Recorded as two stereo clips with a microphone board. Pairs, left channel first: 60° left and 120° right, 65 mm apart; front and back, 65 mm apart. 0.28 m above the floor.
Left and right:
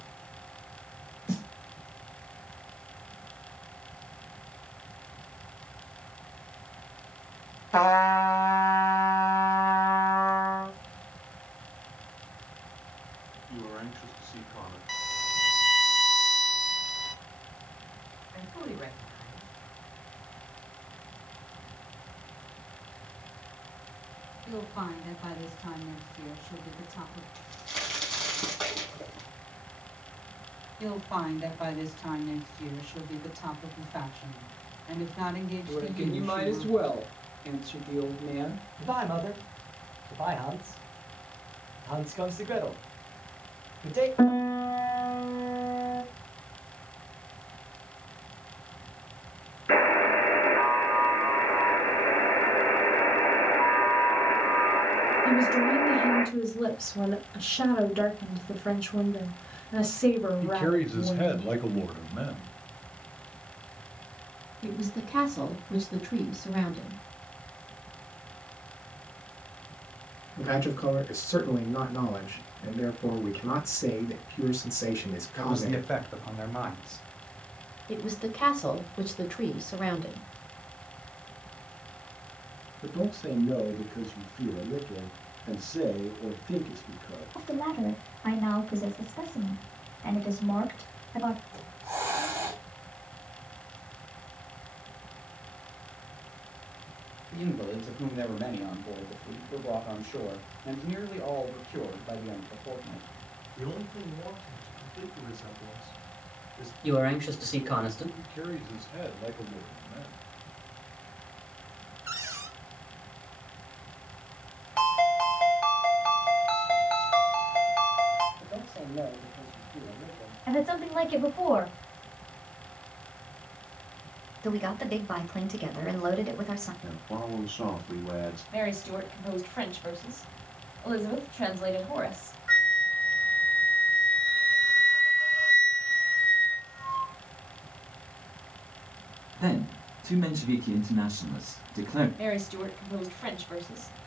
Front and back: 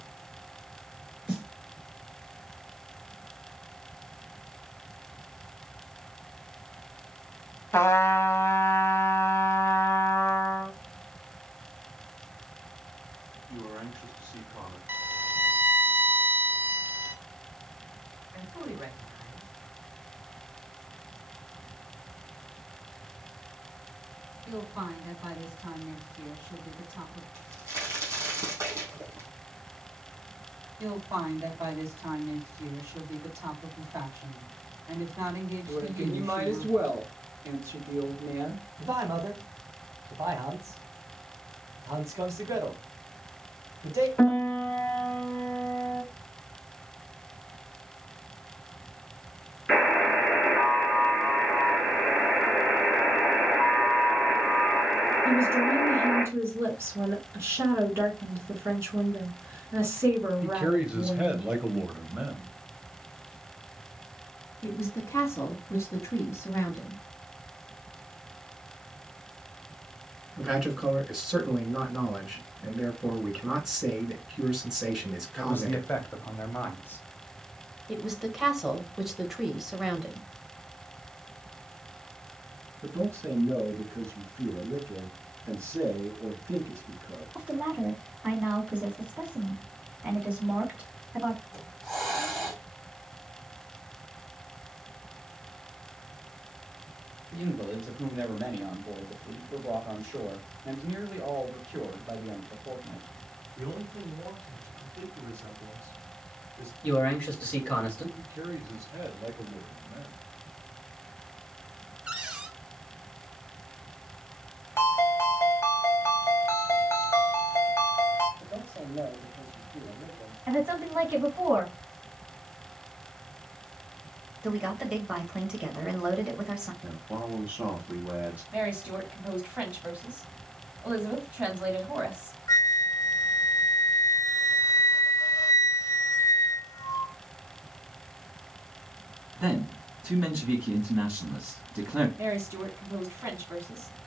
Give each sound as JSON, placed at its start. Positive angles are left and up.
{"t": 1.3, "sound": "a snare drum", "azimuth_deg": 110, "distance_m": 3.5}
{"t": 7.7, "sound": "a trumpet", "azimuth_deg": 35, "distance_m": 0.7}
{"t": 13.5, "sound": "a man speaking", "azimuth_deg": 125, "distance_m": 3.5}
{"t": 14.9, "sound": "a violin", "azimuth_deg": 150, "distance_m": 0.5}
{"t": 18.3, "sound": "a man speaking", "azimuth_deg": 130, "distance_m": 4.0}
{"t": 24.4, "sound": "a woman speaking", "azimuth_deg": 115, "distance_m": 3.5}
{"t": 27.4, "sound": "a crack", "azimuth_deg": 140, "distance_m": 3.0}
{"t": 30.8, "sound": "a woman speaking", "azimuth_deg": 155, "distance_m": 2.0}
{"t": 35.7, "sound": "a woman speaking", "azimuth_deg": 140, "distance_m": 2.5}
{"t": 38.8, "sound": "a man speaking", "azimuth_deg": -170, "distance_m": 1.6}
{"t": 44.2, "sound": "a piano", "azimuth_deg": 65, "distance_m": 0.9}
{"t": 49.7, "sound": "a buzzer", "azimuth_deg": 95, "distance_m": 3.0}
{"t": 55.2, "sound": "a woman speaking", "azimuth_deg": 135, "distance_m": 3.0}
{"t": 60.4, "sound": "a man speaking", "azimuth_deg": 120, "distance_m": 1.0}
{"t": 64.6, "sound": "a woman speaking", "azimuth_deg": -10, "distance_m": 1.9}
{"t": 70.4, "sound": "a man speaking", "azimuth_deg": 100, "distance_m": 2.5}
{"t": 75.4, "sound": "a man speaking", "azimuth_deg": -5, "distance_m": 1.2}
{"t": 77.9, "sound": "a woman speaking", "azimuth_deg": 100, "distance_m": 0.9}
{"t": 82.8, "sound": "a man speaking", "azimuth_deg": 140, "distance_m": 4.0}
{"t": 87.3, "sound": "a woman speaking", "azimuth_deg": 110, "distance_m": 2.5}
{"t": 91.5, "sound": "a hiss", "azimuth_deg": -90, "distance_m": 2.0}
{"t": 97.3, "sound": "a man speaking", "azimuth_deg": 110, "distance_m": 3.0}
{"t": 103.6, "sound": "a man speaking", "azimuth_deg": 135, "distance_m": 4.0}
{"t": 106.8, "sound": "a man speaking", "azimuth_deg": -15, "distance_m": 1.5}
{"t": 108.2, "sound": "a man speaking", "azimuth_deg": 160, "distance_m": 1.6}
{"t": 112.1, "sound": "a cupboard door", "azimuth_deg": -110, "distance_m": 0.8}
{"t": 114.8, "sound": "a ringtone", "azimuth_deg": -5, "distance_m": 1.0}
{"t": 118.4, "sound": "a man speaking", "azimuth_deg": -165, "distance_m": 1.8}
{"t": 120.5, "sound": "a woman speaking", "azimuth_deg": 125, "distance_m": 2.0}
{"t": 124.4, "sound": "a woman speaking", "azimuth_deg": 120, "distance_m": 1.3}
{"t": 126.8, "sound": "a man speaking", "azimuth_deg": 130, "distance_m": 1.4}
{"t": 128.5, "sound": "a woman speaking", "azimuth_deg": 115, "distance_m": 2.0}
{"t": 132.5, "sound": "a flute", "azimuth_deg": -15, "distance_m": 0.6}
{"t": 139.4, "sound": "a man speaking", "azimuth_deg": -130, "distance_m": 2.0}
{"t": 142.2, "sound": "a woman speaking", "azimuth_deg": 140, "distance_m": 2.0}